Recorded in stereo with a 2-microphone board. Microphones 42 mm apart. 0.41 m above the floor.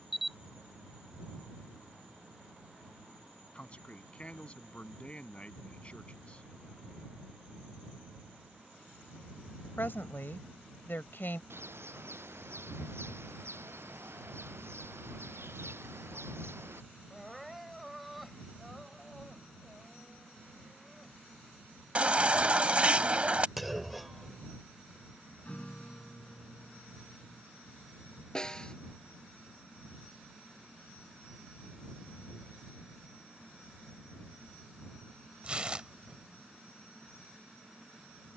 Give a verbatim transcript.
Consecrated candles had burned day and night in the churches. Presently, there came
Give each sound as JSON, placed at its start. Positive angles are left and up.
{"t": 0.1, "sound": "a camera shutter", "side_deg": -5}
{"t": 3.5, "sound": "a man speaking", "side_deg": 30}
{"t": 9.8, "sound": "a woman speaking", "side_deg": 55}
{"t": 11.5, "sound": "a bird", "side_deg": -80}
{"t": 17.1, "sound": "crying", "side_deg": 0}
{"t": 21.9, "sound": "a baby crying", "side_deg": -30}
{"t": 23.6, "sound": "a clunk", "side_deg": 0}
{"t": 25.4, "sound": "a guitar", "side_deg": 30}
{"t": 28.4, "sound": "a snare drum", "side_deg": 20}
{"t": 35.4, "sound": "tearing paper", "side_deg": -25}